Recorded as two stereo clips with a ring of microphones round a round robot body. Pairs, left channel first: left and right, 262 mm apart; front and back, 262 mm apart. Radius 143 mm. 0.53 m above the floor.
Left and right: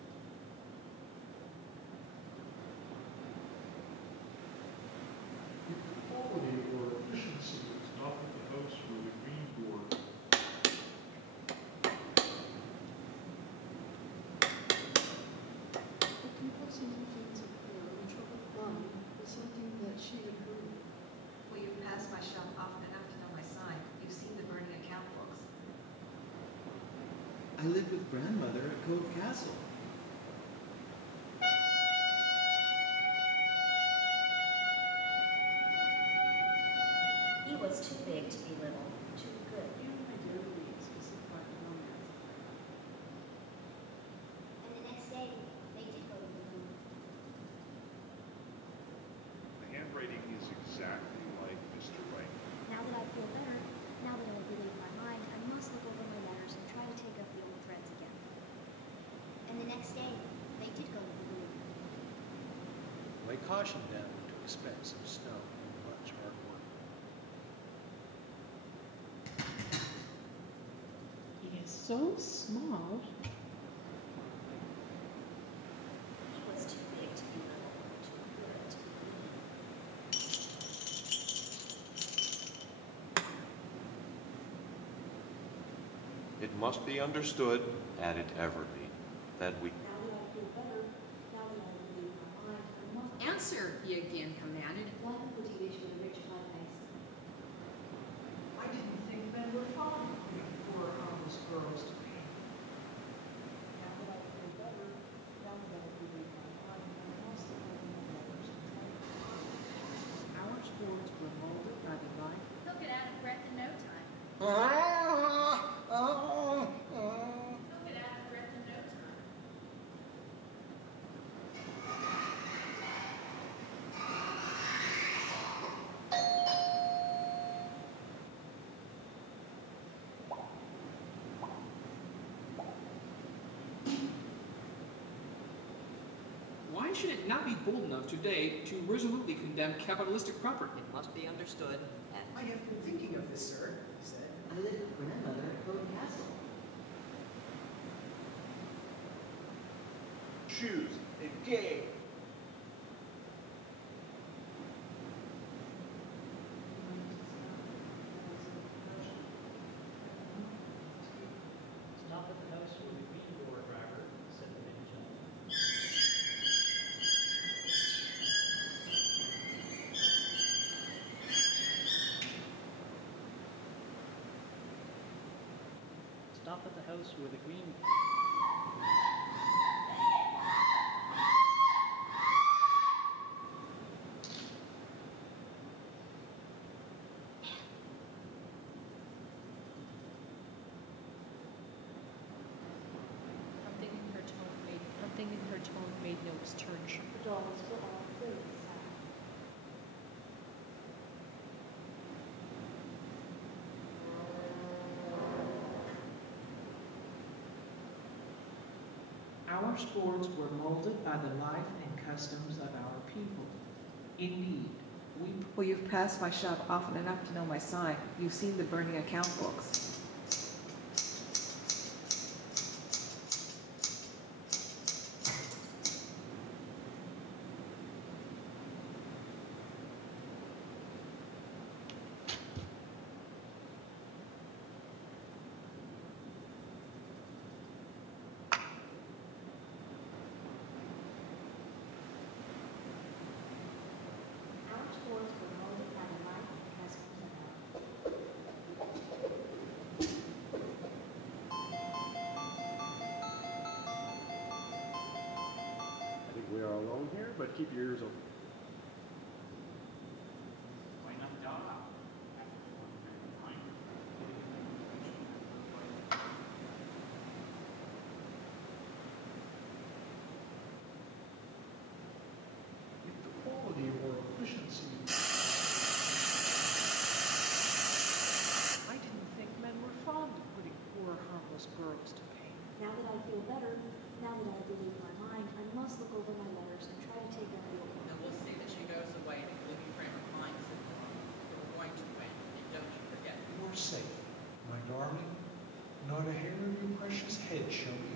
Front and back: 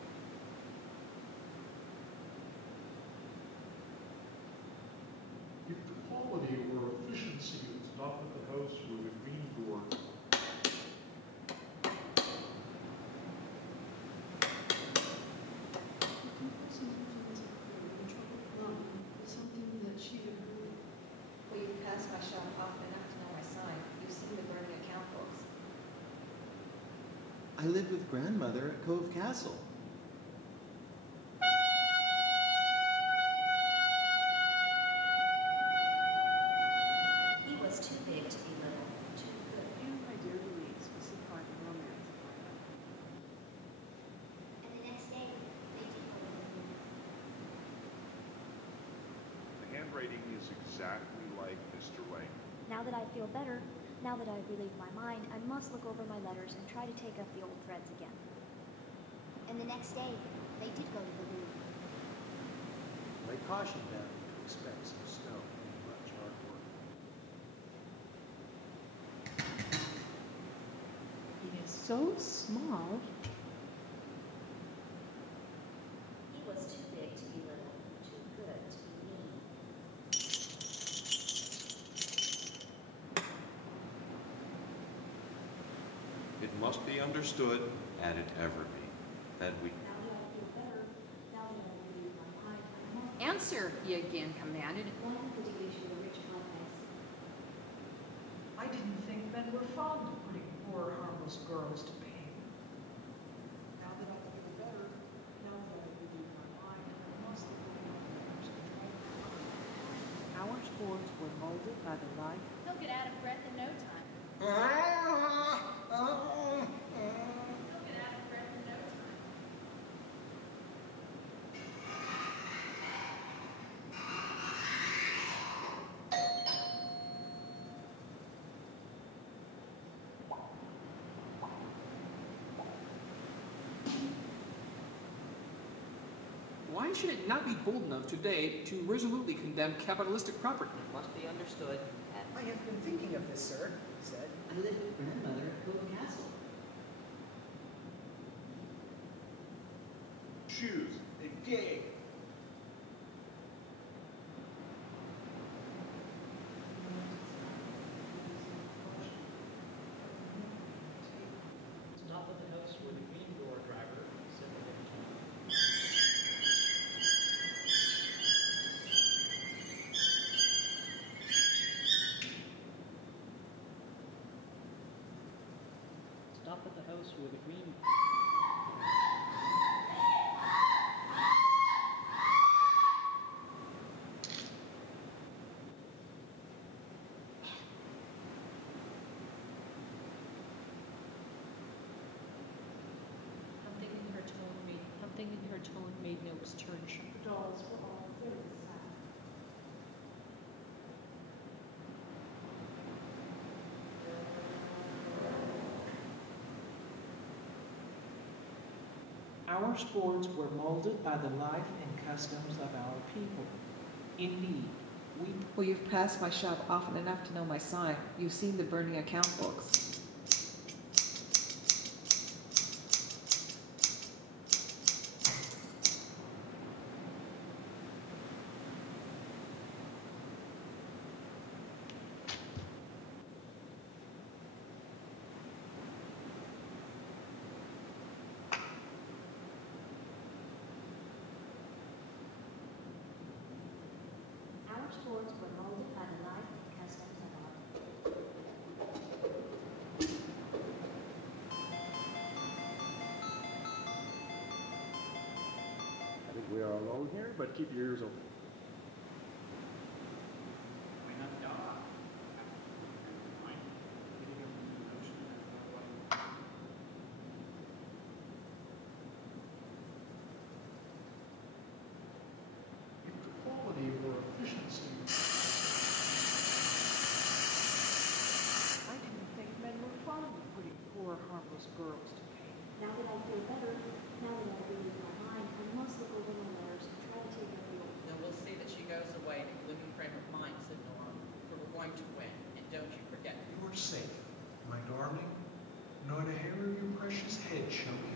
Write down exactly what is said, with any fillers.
Quality or efficiency is not at the house where the green board. The compulsive frenzy for nootropic one is something that she had heard. Well, you've passed my shop half enough to know my side. You've seen the burning of cat books. I lived with grandmother at Cove Castle. He was too big to be little, too good. And my dear Louise was the private romance of my life. And the next day, they did go to the moon. The handwriting is exactly like Mister Wright. Now that I feel better, now that I've relieved my mind, I must look over my letters and try to take up the old threads again. And the next day, they did go to the moon. I cautioned them to expect some snow and much hard work. He is so smart. He was too big to be little, too good to be mean. It must be understood, added Everly, that we... Now that I feel better, now that I've relieved my mind, I must... Answer, he again commanded. Long quotation of rich context. I didn't think men were fond of putting poor, harmless girls to pain. Now that I feel better, now that I've relieved my mind, I must look over my letters and try to... Our sports were molded by the life. He'll get out of breath in no time. Why should it not be bold enough today to resolutely condemn capitalistic property? It must be understood. I have been thinking of this, sir, he said. I lived with grandmother at Cove Castle. Choose a game. Stop at the house where the green door driver, said the little gentleman. Stop at the house where the green... Something in her tone made something in her tone made Noakes turn. The dolls were all very sad. Our sports were molded by the life and customs of our people. Indeed, we... Well, you've passed my shop often enough to know my sign. You've seen the burning account books. Sports were molded by the life and customs of our I think we are alone here, but keep your ears open. Why not die? If the quality or efficiency... I didn't think men were fond of putting poor, harmless girls to pain. Now that I feel better, now that I've relieved my mind, I must look over my letters and try to take up the old... Then we'll see that she goes away in a gloomy frame of mind, said Nora. But we're going to win, and don't you forget. You are safe, my darling. Not a hair of your precious head shall be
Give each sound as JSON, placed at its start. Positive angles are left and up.
{"t": 5.7, "sound": "a man speaking", "azimuth_deg": 155, "distance_m": 3.5}
{"t": 7.8, "sound": "a man speaking", "azimuth_deg": 105, "distance_m": 4.5}
{"t": 9.9, "sound": "hammering", "azimuth_deg": -45, "distance_m": 0.7}
{"t": 16.2, "sound": "a woman speaking", "azimuth_deg": 20, "distance_m": 2.5}
{"t": 21.5, "sound": "a woman speaking", "azimuth_deg": 125, "distance_m": 3.0}
{"t": 27.6, "sound": "a man speaking", "azimuth_deg": 115, "distance_m": 0.7}
{"t": 31.4, "sound": "a trumpet", "azimuth_deg": 95, "distance_m": 0.9}
{"t": 37.5, "sound": "a woman speaking", "azimuth_deg": -175, "distance_m": 1.9}
{"t": 39.7, "sound": "a woman speaking", "azimuth_deg": 95, "distance_m": 1.6}
{"t": 44.6, "sound": "a woman speaking", "azimuth_deg": 170, "distance_m": 4.0}
{"t": 49.6, "sound": "a man speaking", "azimuth_deg": 70, "distance_m": 0.8}
{"t": 52.7, "sound": "a woman speaking", "azimuth_deg": 80, "distance_m": 0.7}
{"t": 59.5, "sound": "a woman speaking", "azimuth_deg": 75, "distance_m": 0.8}
{"t": 63.2, "sound": "a man speaking", "azimuth_deg": -75, "distance_m": 0.7}
{"t": 69.3, "sound": "a zipper", "azimuth_deg": 130, "distance_m": 2.0}
{"t": 71.4, "sound": "a woman speaking", "azimuth_deg": 70, "distance_m": 0.6}
{"t": 73.2, "sound": "a pop", "azimuth_deg": 5, "distance_m": 1.1}
{"t": 76.3, "sound": "a woman speaking", "azimuth_deg": -100, "distance_m": 2.5}
{"t": 80.1, "sound": "keys jangling", "azimuth_deg": 90, "distance_m": 0.5}
{"t": 83.2, "sound": "chopping", "azimuth_deg": -120, "distance_m": 0.6}
{"t": 86.4, "sound": "a man speaking", "azimuth_deg": 5, "distance_m": 0.9}
{"t": 89.8, "sound": "a woman speaking", "azimuth_deg": 35, "distance_m": 5.0}
{"t": 93.2, "sound": "a woman speaking", "azimuth_deg": 100, "distance_m": 0.8}
{"t": 95.0, "sound": "a woman speaking", "azimuth_deg": 140, "distance_m": 1.9}
{"t": 98.6, "sound": "a woman speaking", "azimuth_deg": 90, "distance_m": 4.5}
{"t": 103.8, "sound": "a woman speaking", "azimuth_deg": 160, "distance_m": 2.0}
{"t": 109.0, "sound": "frying", "azimuth_deg": -80, "distance_m": 2.0}
{"t": 110.3, "sound": "a woman speaking", "azimuth_deg": 80, "distance_m": 0.8}
{"t": 112.7, "sound": "a woman speaking", "azimuth_deg": 55, "distance_m": 1.4}
{"t": 114.4, "sound": "crying", "azimuth_deg": -25, "distance_m": 0.7}
{"t": 117.7, "sound": "a woman speaking", "azimuth_deg": 140, "distance_m": 6.0}
{"t": 121.5, "sound": "a sliding door", "azimuth_deg": 20, "distance_m": 4.5}
{"t": 126.1, "sound": "a doorbell", "azimuth_deg": -160, "distance_m": 2.0}
{"t": 130.3, "sound": "a pop", "azimuth_deg": -175, "distance_m": 3.0}
{"t": 133.9, "sound": "a snare drum", "azimuth_deg": 45, "distance_m": 5.5}
{"t": 136.7, "sound": "a man speaking", "azimuth_deg": 115, "distance_m": 0.9}
{"t": 140.8, "sound": "a man speaking", "azimuth_deg": -90, "distance_m": 1.4}
{"t": 142.3, "sound": "a man speaking", "azimuth_deg": 100, "distance_m": 2.5}
{"t": 144.5, "sound": "a man speaking", "azimuth_deg": 150, "distance_m": 1.6}
{"t": 150.5, "sound": "a man speaking", "azimuth_deg": -5, "distance_m": 1.2}
{"t": 156.7, "sound": "a woman speaking", "azimuth_deg": 60, "distance_m": 5.5}
{"t": 162.0, "sound": "a man speaking", "azimuth_deg": 145, "distance_m": 3.0}
{"t": 165.5, "sound": "a bird", "azimuth_deg": 140, "distance_m": 2.0}
{"t": 172.2, "sound": "a finger snap", "azimuth_deg": 10, "distance_m": 3.5}
{"t": 176.3, "sound": "a man speaking", "azimuth_deg": 0, "distance_m": 0.6}
{"t": 177.8, "sound": "a scream", "azimuth_deg": 25, "distance_m": 5.0}
{"t": 184.2, "sound": "crumpling", "azimuth_deg": 165, "distance_m": 0.8}
{"t": 187.4, "sound": "whispering", "azimuth_deg": -125, "distance_m": 0.6}
{"t": 193.6, "sound": "a woman speaking", "azimuth_deg": -135, "distance_m": 1.7}
{"t": 195.0, "sound": "a woman speaking", "azimuth_deg": -50, "distance_m": 0.7}
{"t": 197.1, "sound": "a woman speaking", "azimuth_deg": -25, "distance_m": 2.5}
{"t": 204.0, "sound": "a squeak", "azimuth_deg": 145, "distance_m": 3.0}
{"t": 209.5, "sound": "a woman speaking", "azimuth_deg": 125, "distance_m": 1.3}
{"t": 215.6, "sound": "a woman speaking", "azimuth_deg": 155, "distance_m": 0.6}
{"t": 219.2, "sound": "scissors", "azimuth_deg": 170, "distance_m": 0.5}
{"t": 225.3, "sound": "a clink", "azimuth_deg": -165, "distance_m": 2.5}
{"t": 231.9, "sound": "tearing paper", "azimuth_deg": -20, "distance_m": 0.7}
{"t": 238.5, "sound": "a clap", "azimuth_deg": -60, "distance_m": 0.7}
{"t": 244.7, "sound": "a woman speaking", "azimuth_deg": -150, "distance_m": 2.5}
{"t": 247.7, "sound": "a whoosh", "azimuth_deg": 160, "distance_m": 2.0}
{"t": 251.5, "sound": "a ringtone", "azimuth_deg": 20, "distance_m": 0.8}
{"t": 256.3, "sound": "a man speaking", "azimuth_deg": 135, "distance_m": 0.6}
{"t": 261.0, "sound": "a man speaking", "azimuth_deg": 135, "distance_m": 2.5}
{"t": 266.1, "sound": "a clap", "azimuth_deg": 50, "distance_m": 1.2}
{"t": 273.0, "sound": "a man speaking", "azimuth_deg": -155, "distance_m": 2.0}
{"t": 275.1, "sound": "frying", "azimuth_deg": 0, "distance_m": 1.0}
{"t": 278.9, "sound": "a woman speaking", "azimuth_deg": -100, "distance_m": 0.8}
{"t": 282.8, "sound": "a woman speaking", "azimuth_deg": -135, "distance_m": 1.2}
{"t": 288.1, "sound": "a woman speaking", "azimuth_deg": 50, "distance_m": 2.0}
{"t": 293.5, "sound": "a man speaking", "azimuth_deg": 25, "distance_m": 2.5}